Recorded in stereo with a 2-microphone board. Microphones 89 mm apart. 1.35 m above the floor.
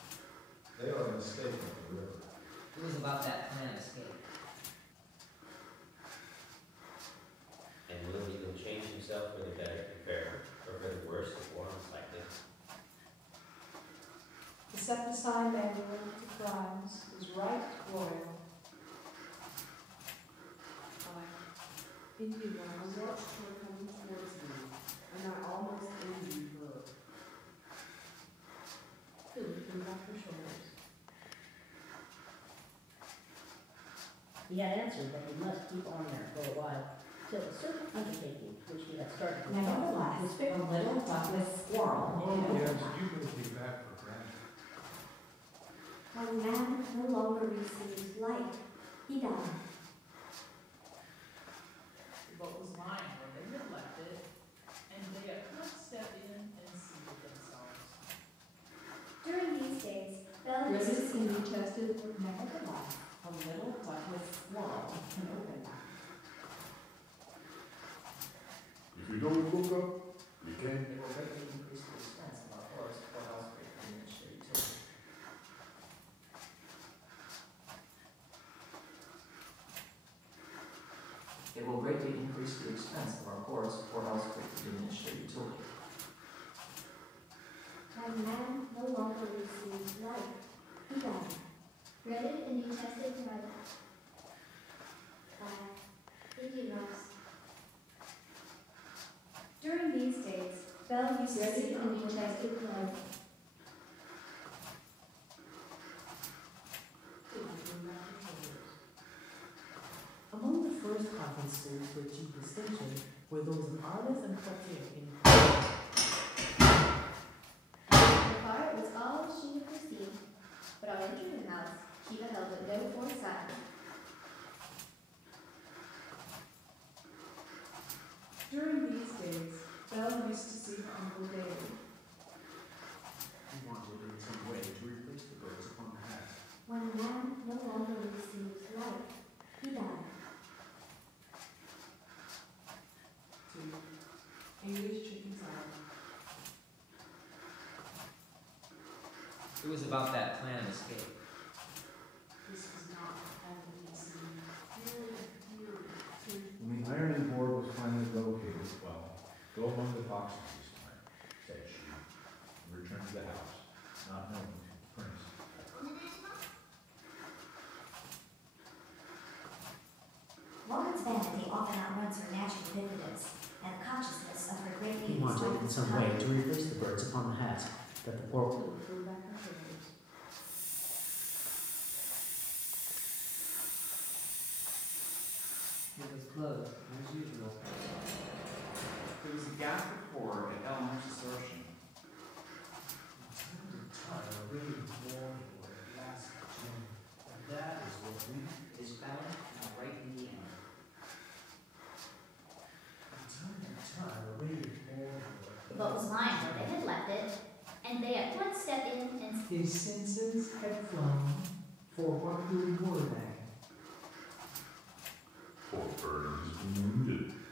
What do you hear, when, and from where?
0.8 s a man speaking: 85° right, 1.4 m
2.8 s a man speaking: 45° right (ahead or behind), 1.0 m
7.9 s a man speaking: 80° left, 0.8 m
14.7 s a woman speaking: 70° left (ahead or behind), 0.7 m
21.1 s a woman speaking: 10° right (ahead or behind), 0.5 m
22.8 s a woman speaking: 45° left (ahead or behind), 0.5 m
29.3 s a woman speaking: 10° right (ahead or behind), 0.7 m
34.5 s a woman speaking: 80° right, 0.5 m
39.5 s a woman speaking: 70° left (ahead or behind), 0.8 m
42.2 s a man speaking: 15° right (ahead or behind), 0.6 m
46.1 s a woman speaking: 5° left (ahead or behind), 0.9 m
52.3 s a woman speaking: 25° left (ahead or behind), 0.7 m
59.2 s a woman speaking: 80° right, 1.3 m
60.6 s a woman speaking: 10° left (ahead or behind), 0.8 m
62.2 s a woman speaking: 5° left (ahead or behind), 1.4 m
69.0 s a man speaking: 55° left (ahead or behind), 0.7 m
70.9 s a man speaking: 65° right (ahead or behind), 1.3 m
74.5 s a crack: 55° right (ahead or behind), 0.9 m
81.5 s a man speaking: 55° right (ahead or behind), 1.3 m
88.0 s a woman speaking: 55° right (ahead or behind), 0.8 m
92.0 s a woman speaking: 85° right, 1.6 m
95.4 s a woman speaking: 75° right (ahead or behind), 1.1 m
99.6 s a woman speaking: 15° left (ahead or behind), 1.1 m
101.3 s a woman speaking: 50° right (ahead or behind), 1.2 m
107.3 s a woman speaking: 80° right, 1.3 m
110.3 s a woman speaking: 10° right (ahead or behind), 0.7 m
115.2 s a door slam: 5° left (ahead or behind), 1.4 m
118.2 s a woman speaking: 45° left (ahead or behind), 0.7 m
123.5 s a snare drum: centre (ahead or behind), 0.7 m
128.5 s a woman speaking: 30° right (ahead or behind), 0.6 m
133.5 s a man speaking: 10° left (ahead or behind), 0.6 m
136.7 s a woman speaking: 80° right, 1.5 m
143.5 s a woman speaking: 80° right, 1.5 m
149.6 s a man speaking: 5° left (ahead or behind), 0.7 m
152.5 s a woman speaking: 80° right, 1.5 m
156.6 s a man speaking: 15° right (ahead or behind), 0.6 m
158.8 s a man speaking: 15° left (ahead or behind), 0.6 m
165.7 s a woman speaking: 5° left (ahead or behind), 1.1 m
170.7 s a woman speaking: 80° right, 1.5 m
175.1 s a man speaking: 65° left (ahead or behind), 0.5 m
178.5 s a woman speaking: 45° left (ahead or behind), 0.6 m
180.4 s a hiss: 35° left (ahead or behind), 0.9 m
186.0 s a man speaking: 25° right (ahead or behind), 1.4 m
187.6 s a dropped coin: 25° right (ahead or behind), 0.9 m
189.2 s a woman speaking: 30° left (ahead or behind), 0.8 m
193.2 s a man speaking: 5° left (ahead or behind), 0.9 m
198.7 s a man speaking: 80° right, 1.2 m
203.1 s a man speaking: 75° left (ahead or behind), 1.0 m
205.7 s a woman speaking: 20° right (ahead or behind), 0.7 m
209.5 s a woman speaking: 80° right, 1.4 m
215.7 s a man speaking: 40° right (ahead or behind), 0.9 m